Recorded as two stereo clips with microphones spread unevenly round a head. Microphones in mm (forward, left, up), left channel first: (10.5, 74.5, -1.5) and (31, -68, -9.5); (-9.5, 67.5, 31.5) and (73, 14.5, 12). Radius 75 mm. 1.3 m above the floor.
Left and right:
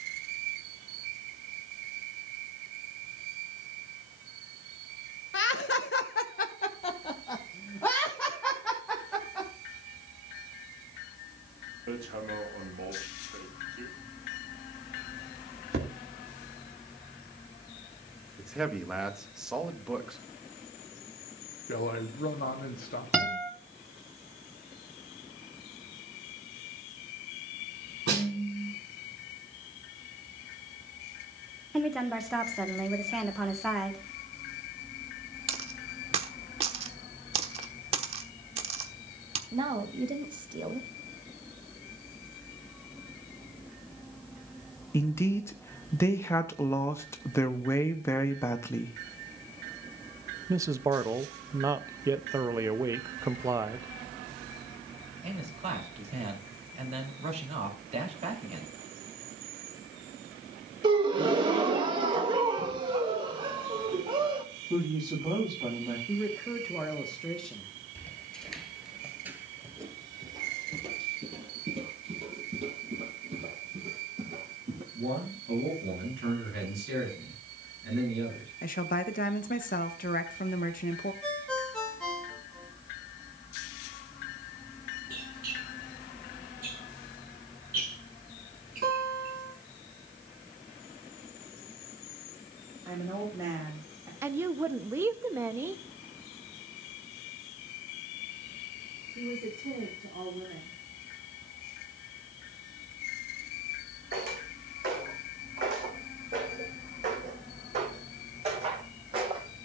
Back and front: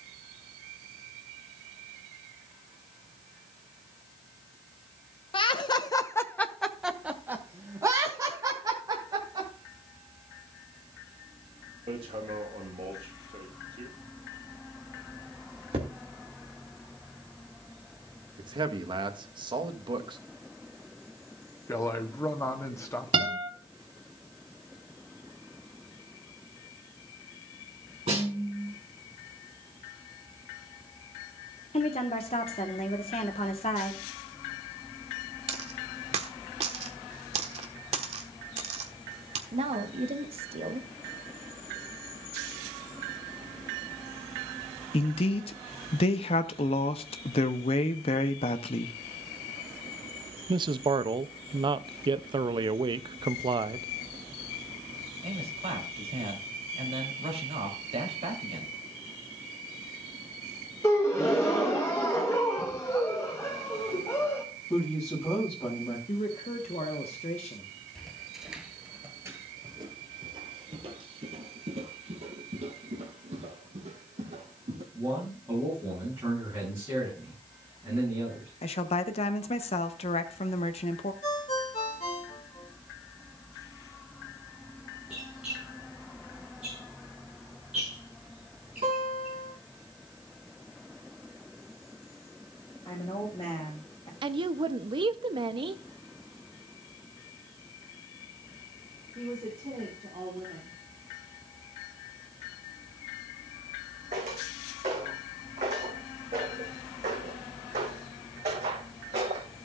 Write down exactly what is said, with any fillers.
Hammer on both sides. It's heavy, lads. Solid books. Shall I run on and stop them? Henry Dunbar stopped suddenly with his hand upon his side. No, you didn't steal. Indeed, they had lost their way very badly. Missus Bartle, not yet thoroughly awake, complied. Amos clasped his hand, and then, rushing off, dashed back again. Who do you suppose, Bunny Murphy? We recurred to our illustration. One, a wolf woman, turned her head and stared at me, and then the others. I shall buy the diamonds myself, direct from the merchant in Port. I'm an old man. And you wouldn't leave them any. He was a tyranny to all women.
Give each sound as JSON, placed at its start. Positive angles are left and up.
{"t": 5.3, "sound": "laughter", "azimuth_deg": 115, "distance_m": 1.3}
{"t": 11.9, "sound": "hammering", "azimuth_deg": -70, "distance_m": 2.0}
{"t": 18.4, "sound": "a man speaking", "azimuth_deg": 5, "distance_m": 1.3}
{"t": 21.7, "sound": "a man speaking", "azimuth_deg": 85, "distance_m": 1.1}
{"t": 23.1, "sound": "a guitar", "azimuth_deg": -5, "distance_m": 3.0}
{"t": 28.1, "sound": "a snare drum", "azimuth_deg": -90, "distance_m": 6.0}
{"t": 31.7, "sound": "a woman speaking", "azimuth_deg": -170, "distance_m": 1.4}
{"t": 35.5, "sound": "a dropped coin", "azimuth_deg": -45, "distance_m": 1.2}
{"t": 39.5, "sound": "a woman speaking", "azimuth_deg": -25, "distance_m": 1.3}
{"t": 44.9, "sound": "a man speaking", "azimuth_deg": 175, "distance_m": 0.7}
{"t": 50.5, "sound": "a man speaking", "azimuth_deg": -15, "distance_m": 0.6}
{"t": 55.2, "sound": "a man speaking", "azimuth_deg": -40, "distance_m": 3.5}
{"t": 60.8, "sound": "a gasp", "azimuth_deg": -145, "distance_m": 1.0}
{"t": 64.7, "sound": "a woman speaking", "azimuth_deg": -145, "distance_m": 6.5}
{"t": 66.1, "sound": "a man speaking", "azimuth_deg": -175, "distance_m": 1.3}
{"t": 68.0, "sound": "footsteps", "azimuth_deg": 130, "distance_m": 1.3}
{"t": 74.9, "sound": "a man speaking", "azimuth_deg": -110, "distance_m": 8.5}
{"t": 78.6, "sound": "a woman speaking", "azimuth_deg": 140, "distance_m": 0.9}
{"t": 81.2, "sound": "a ringtone", "azimuth_deg": 180, "distance_m": 2.5}
{"t": 85.1, "sound": "a squeak", "azimuth_deg": -120, "distance_m": 6.5}
{"t": 88.8, "sound": "a guitar", "azimuth_deg": -70, "distance_m": 4.5}
{"t": 92.8, "sound": "a woman speaking", "azimuth_deg": -150, "distance_m": 5.5}
{"t": 94.2, "sound": "a woman speaking", "azimuth_deg": -10, "distance_m": 0.8}
{"t": 99.2, "sound": "a woman speaking", "azimuth_deg": -90, "distance_m": 3.0}
{"t": 104.1, "sound": "footsteps", "azimuth_deg": -70, "distance_m": 5.0}